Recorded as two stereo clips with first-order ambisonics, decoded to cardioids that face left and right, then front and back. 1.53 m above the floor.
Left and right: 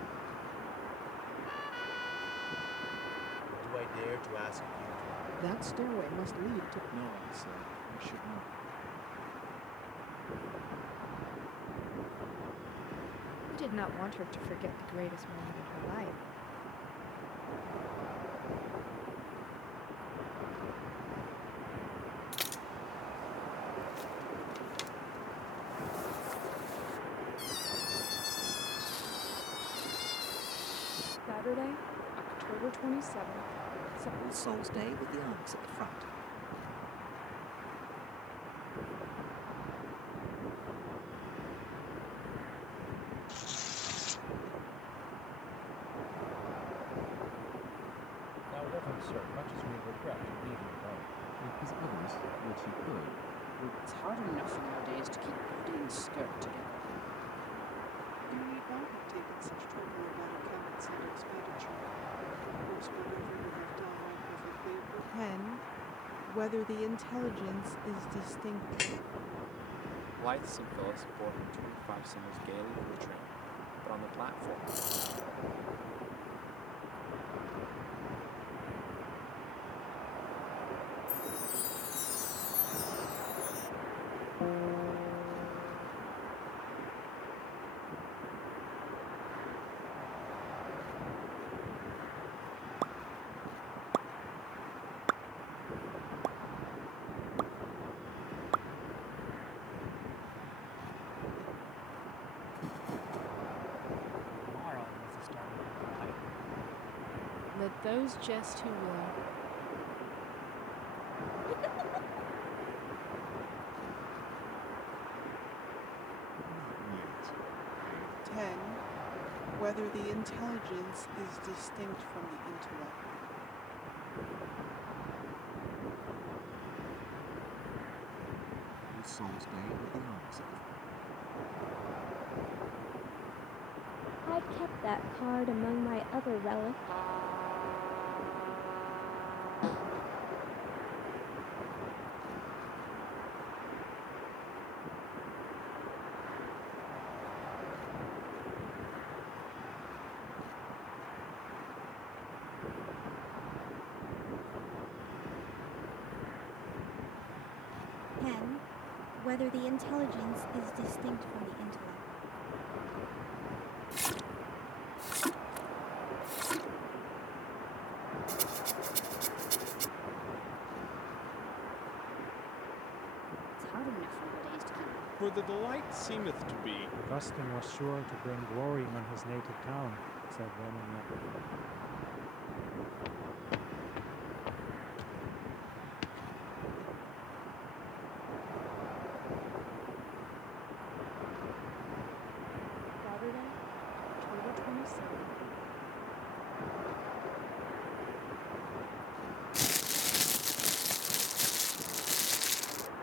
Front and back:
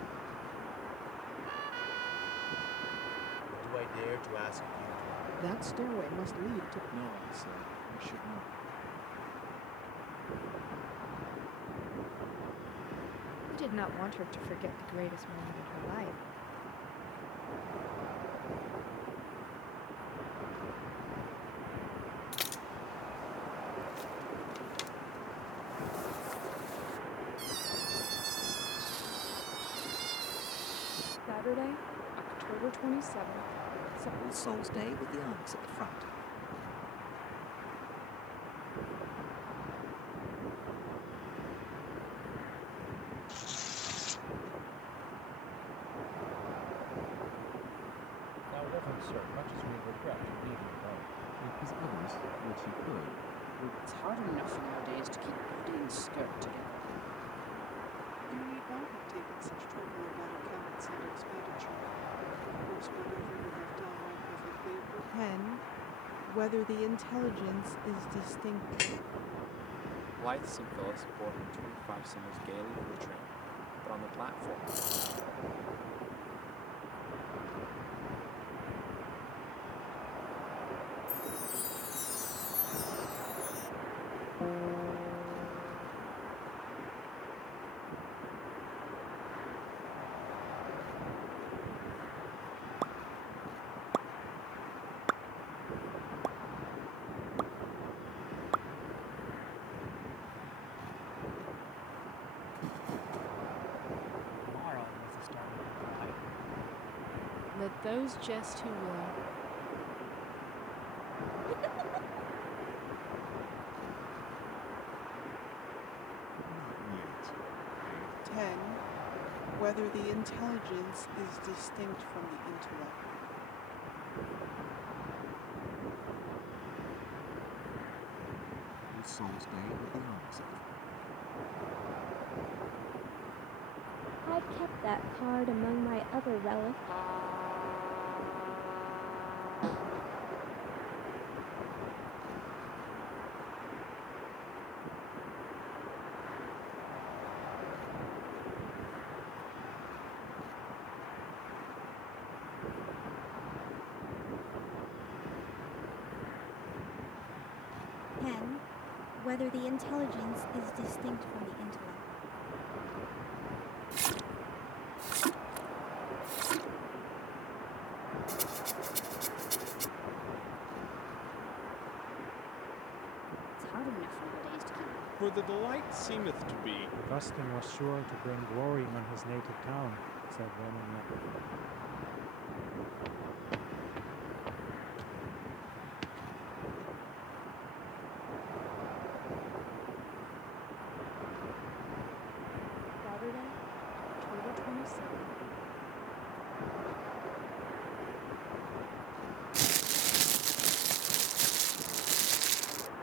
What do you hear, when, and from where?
1.4 s a trumpet: straight behind
3.5 s a man speaking: 25° left
5.4 s a woman speaking: 125° right
6.9 s a man speaking: 135° right
13.5 s a woman speaking: 30° left
22.3 s dishes clattering: 20° left
27.4 s a squeak: 140° left
31.3 s a woman speaking: 30° left
34.2 s a man speaking: 60° right
43.3 s tearing paper: 50° left
48.5 s a man speaking: 170° left
51.6 s a man speaking: 40° left
53.8 s a woman speaking: 160° right
58.3 s a woman speaking: 110° right
65.1 s a woman speaking: 10° left
68.7 s dripping: 25° left
70.2 s a man speaking: 110° right
74.7 s a dropped coin: 30° left
81.1 s a chime: 65° left
84.4 s a guitar: 80° left
92.8 s a pop: 125° right
102.5 s crumpling: 175° left
104.5 s a man speaking: 10° left
107.5 s a woman speaking: 110° right
111.5 s a giggle: 145° left
116.5 s a man speaking: 45° right
118.2 s a woman speaking: 10° right
123.9 s ticking: 20° right
128.9 s a man speaking: 30° right
134.3 s a woman speaking: 150° left
136.9 s a trumpet: 55° right
139.6 s a snare drum: 125° left
158.2 s a woman speaking: 65° right
163.9 s a splash: straight behind
168.3 s a rattle: 105° right
173.5 s a woman speaking: 40° right
175.2 s a man speaking: 30° left
177.0 s a man speaking: 160° right
183.1 s footsteps: 115° left; by 186.3 s 110° left
193.0 s a woman speaking: 70° right
199.5 s crumpling: 170° left